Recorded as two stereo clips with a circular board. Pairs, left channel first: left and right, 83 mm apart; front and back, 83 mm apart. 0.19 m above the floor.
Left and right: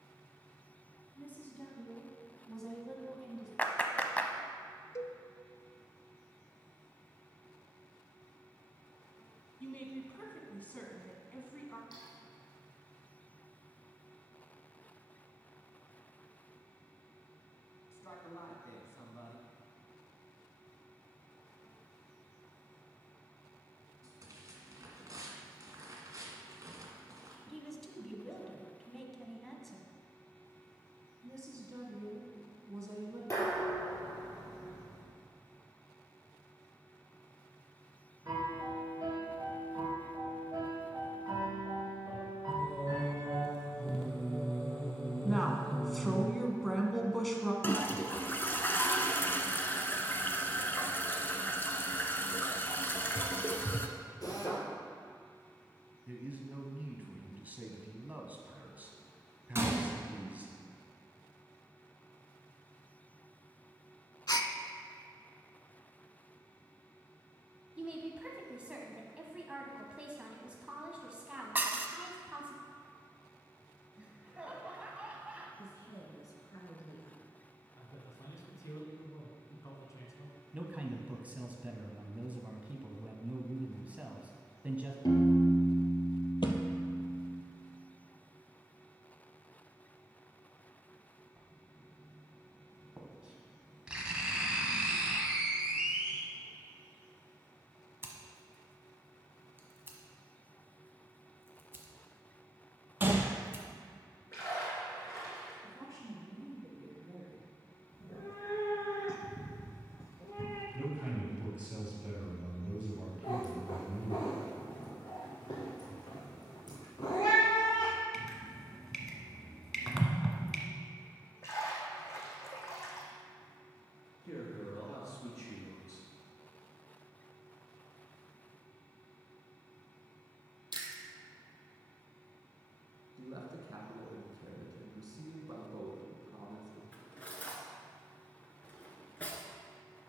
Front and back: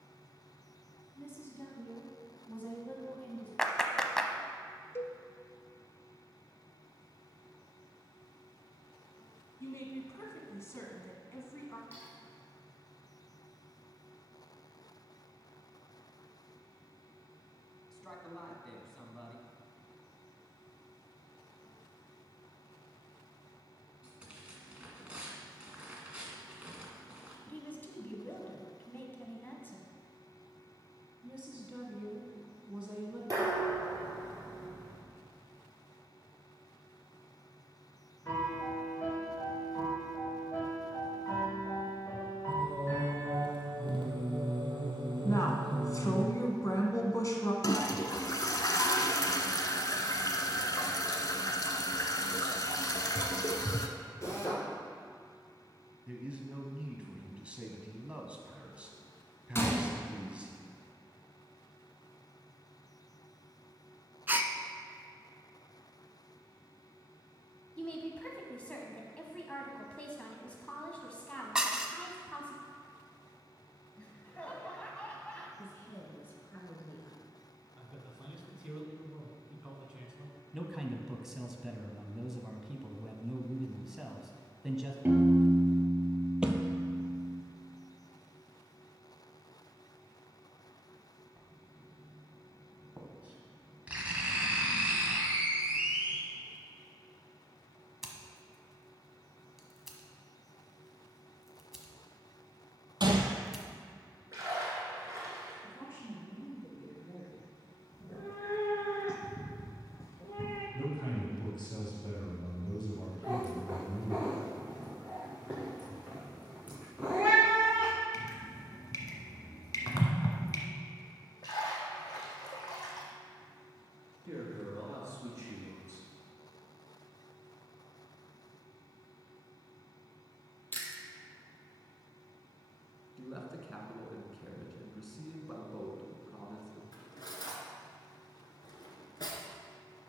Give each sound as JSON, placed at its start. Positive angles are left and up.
{"t": 1.1, "sound": "a woman speaking", "azimuth_deg": 40, "distance_m": 2.0}
{"t": 3.6, "sound": "a clap", "azimuth_deg": 70, "distance_m": 0.8}
{"t": 5.0, "sound": "a cowbell", "azimuth_deg": 50, "distance_m": 0.5}
{"t": 9.6, "sound": "a woman speaking", "azimuth_deg": 30, "distance_m": 1.4}
{"t": 11.9, "sound": "a splash", "azimuth_deg": 125, "distance_m": 3.5}
{"t": 17.9, "sound": "a man speaking", "azimuth_deg": 80, "distance_m": 1.4}
{"t": 24.0, "sound": "tearing paper", "azimuth_deg": -110, "distance_m": 1.7}
{"t": 27.5, "sound": "a woman speaking", "azimuth_deg": 5, "distance_m": 1.3}
{"t": 31.2, "sound": "a woman speaking", "azimuth_deg": -110, "distance_m": 1.4}
{"t": 33.3, "sound": "dishes clattering", "azimuth_deg": 135, "distance_m": 3.5}
{"t": 38.2, "sound": "a piano", "azimuth_deg": -55, "distance_m": 3.0}
{"t": 42.5, "sound": "singing", "azimuth_deg": 170, "distance_m": 1.3}
{"t": 45.2, "sound": "a woman speaking", "azimuth_deg": 0, "distance_m": 1.4}
{"t": 47.6, "sound": "a toilet flushing", "azimuth_deg": 30, "distance_m": 0.7}
{"t": 54.2, "sound": "a drill", "azimuth_deg": 55, "distance_m": 2.5}
{"t": 56.1, "sound": "a man speaking", "azimuth_deg": -125, "distance_m": 1.2}
{"t": 59.5, "sound": "a gunshot", "azimuth_deg": -45, "distance_m": 1.3}
{"t": 64.3, "sound": "a gasp", "azimuth_deg": 120, "distance_m": 0.5}
{"t": 67.8, "sound": "a woman speaking", "azimuth_deg": -40, "distance_m": 1.1}
{"t": 71.5, "sound": "dishes clattering", "azimuth_deg": -115, "distance_m": 0.7}
{"t": 74.0, "sound": "laughter", "azimuth_deg": -45, "distance_m": 1.2}
{"t": 75.6, "sound": "a woman speaking", "azimuth_deg": 60, "distance_m": 2.0}
{"t": 77.8, "sound": "a man speaking", "azimuth_deg": 110, "distance_m": 2.0}
{"t": 80.5, "sound": "a man speaking", "azimuth_deg": -105, "distance_m": 1.0}
{"t": 85.0, "sound": "a piano", "azimuth_deg": 115, "distance_m": 1.5}
{"t": 86.4, "sound": "a thud", "azimuth_deg": 100, "distance_m": 1.0}
{"t": 91.4, "sound": "writing", "azimuth_deg": -150, "distance_m": 1.6}
{"t": 98.0, "sound": "scissors", "azimuth_deg": -100, "distance_m": 1.2}
{"t": 103.0, "sound": "a gunshot", "azimuth_deg": -155, "distance_m": 1.1}
{"t": 104.3, "sound": "a splash", "azimuth_deg": 135, "distance_m": 3.0}
{"t": 105.6, "sound": "a woman speaking", "azimuth_deg": -45, "distance_m": 3.5}
{"t": 107.9, "sound": "a cat meowing", "azimuth_deg": 45, "distance_m": 1.4}
{"t": 110.7, "sound": "a man speaking", "azimuth_deg": -20, "distance_m": 4.0}
{"t": 113.2, "sound": "a cat meowing", "azimuth_deg": 110, "distance_m": 2.5}
{"t": 118.1, "sound": "dripping", "azimuth_deg": 5, "distance_m": 1.2}
{"t": 121.4, "sound": "a splash", "azimuth_deg": 35, "distance_m": 2.0}
{"t": 124.2, "sound": "a man speaking", "azimuth_deg": 135, "distance_m": 3.5}
{"t": 130.7, "sound": "chewing", "azimuth_deg": -65, "distance_m": 1.2}
{"t": 133.2, "sound": "a man speaking", "azimuth_deg": -85, "distance_m": 1.7}
{"t": 136.9, "sound": "cutlery clinking", "azimuth_deg": 20, "distance_m": 1.5}